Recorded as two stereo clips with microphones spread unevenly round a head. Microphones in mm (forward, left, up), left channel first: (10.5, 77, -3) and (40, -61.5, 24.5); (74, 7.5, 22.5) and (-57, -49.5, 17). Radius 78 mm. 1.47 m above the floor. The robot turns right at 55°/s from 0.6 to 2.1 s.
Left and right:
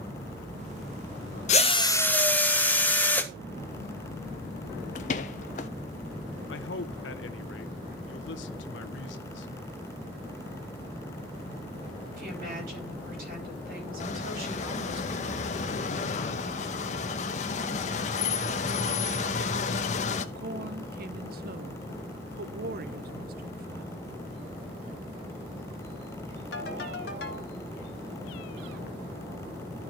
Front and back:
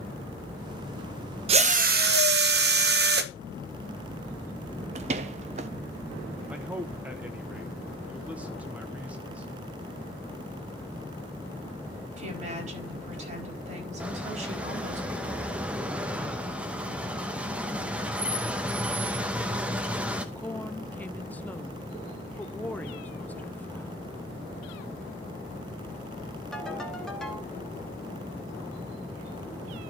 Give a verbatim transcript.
I hope, at any rate, you'll listen to my reasons. Do you imagine pretended things until she calls? Corn came in slow, but warriors must have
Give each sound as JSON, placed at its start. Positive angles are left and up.
{"t": 1.5, "sound": "a drill", "azimuth_deg": 150, "distance_m": 0.6}
{"t": 5.0, "sound": "a door slam", "azimuth_deg": 155, "distance_m": 0.6}
{"t": 6.5, "sound": "a man speaking", "azimuth_deg": 120, "distance_m": 0.9}
{"t": 12.2, "sound": "a woman speaking", "azimuth_deg": -120, "distance_m": 4.5}
{"t": 14.0, "sound": "a squeak", "azimuth_deg": 120, "distance_m": 0.7}
{"t": 20.4, "sound": "a woman speaking", "azimuth_deg": -55, "distance_m": 0.7}
{"t": 26.5, "sound": "a ringtone", "azimuth_deg": 105, "distance_m": 1.5}